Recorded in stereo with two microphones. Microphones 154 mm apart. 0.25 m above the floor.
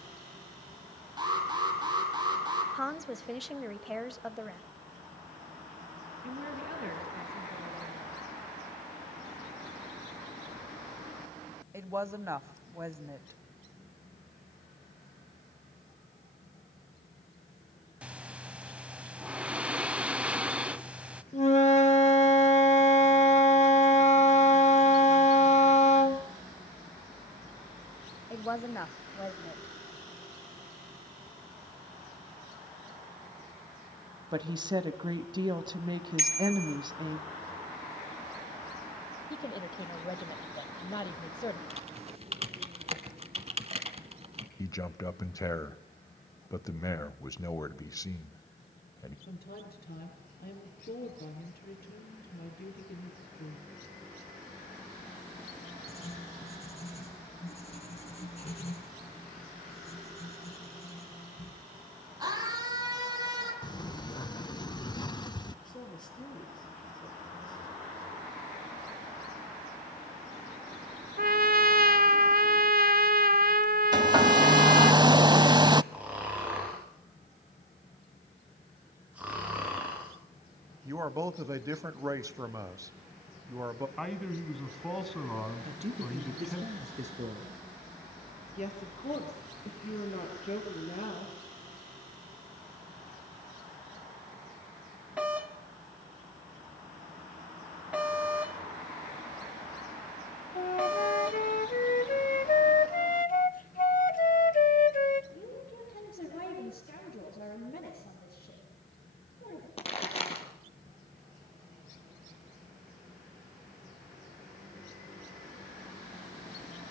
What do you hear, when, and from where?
1.2 s an alarm: 25° right (ahead or behind), 7 m
2.7 s a woman speaking: centre (ahead or behind), 1.0 m
6.2 s a woman speaking: 70° right (ahead or behind), 6 m
11.7 s a woman speaking: 15° right (ahead or behind), 1.2 m
18.0 s breathing: 5° right (ahead or behind), 0.9 m
21.3 s a flute: 45° left (ahead or behind), 1.6 m
28.3 s a woman speaking: 15° left (ahead or behind), 1.0 m
34.3 s a woman speaking: 25° right (ahead or behind), 1.6 m
36.2 s a bicycle bell: 65° left (ahead or behind), 4.5 m
39.3 s a woman speaking: 25° left (ahead or behind), 1.0 m
41.7 s typing on a keyboard: 40° right (ahead or behind), 1.8 m
44.6 s a man speaking: 20° left (ahead or behind), 1.1 m
49.3 s a woman speaking: 75° left (ahead or behind), 7 m
55.9 s writing: 40° left (ahead or behind), 6 m
62.2 s a scream: 25° right (ahead or behind), 9 m
63.6 s a sliding door: 25° left (ahead or behind), 0.7 m
65.7 s a man speaking: 25° left (ahead or behind), 7 m
71.2 s a trumpet: 65° right (ahead or behind), 1.1 m
73.9 s a hair dryer: 25° right (ahead or behind), 0.5 m
75.9 s snoring: 5° right (ahead or behind), 9 m
80.8 s a man speaking: 20° right (ahead or behind), 1.2 m
84.0 s a man speaking: centre (ahead or behind), 2 m
85.6 s a man speaking: 45° right (ahead or behind), 4.5 m
88.6 s a woman speaking: 45° left (ahead or behind), 6.5 m
95.2 s a doorbell: 5° right (ahead or behind), 2.5 m
100.5 s a flute: 55° left (ahead or behind), 0.7 m
105.3 s a woman speaking: 60° left (ahead or behind), 7.5 m
109.8 s a pop: 40° left (ahead or behind), 5.5 m